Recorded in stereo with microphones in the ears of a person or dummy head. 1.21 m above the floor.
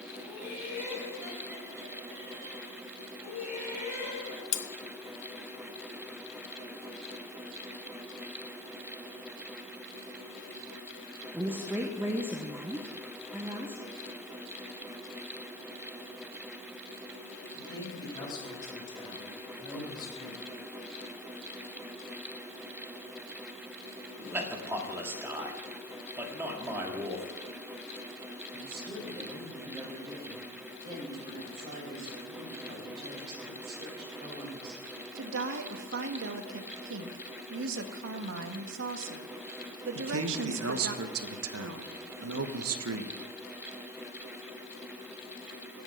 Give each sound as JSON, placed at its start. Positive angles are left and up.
{"t": 0.1, "sound": "laughter", "side_deg": -5, "distance_m": 6.5}
{"t": 4.5, "sound": "cutlery clinking", "side_deg": 45, "distance_m": 0.6}
{"t": 11.3, "sound": "a woman speaking", "side_deg": -15, "distance_m": 0.8}
{"t": 17.5, "sound": "a man speaking", "side_deg": 25, "distance_m": 5.5}
{"t": 24.2, "sound": "a man speaking", "side_deg": -10, "distance_m": 2.0}
{"t": 28.5, "sound": "a woman speaking", "side_deg": -15, "distance_m": 5.0}
{"t": 35.1, "sound": "a woman speaking", "side_deg": -70, "distance_m": 1.2}
{"t": 40.0, "sound": "a man speaking", "side_deg": -75, "distance_m": 1.2}